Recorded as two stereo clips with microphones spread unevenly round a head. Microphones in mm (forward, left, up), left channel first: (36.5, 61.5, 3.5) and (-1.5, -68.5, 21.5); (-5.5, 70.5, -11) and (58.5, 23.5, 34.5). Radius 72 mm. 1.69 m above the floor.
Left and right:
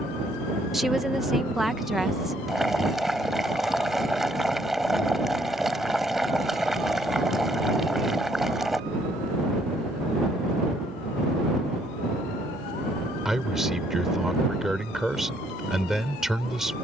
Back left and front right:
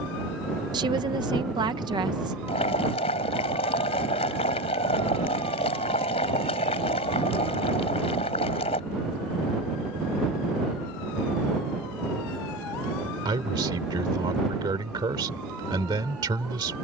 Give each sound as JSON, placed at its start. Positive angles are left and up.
{"t": 0.7, "sound": "a woman speaking", "azimuth_deg": -20}
{"t": 2.5, "sound": "boiling", "azimuth_deg": 170}
{"t": 13.2, "sound": "a man speaking", "azimuth_deg": -20}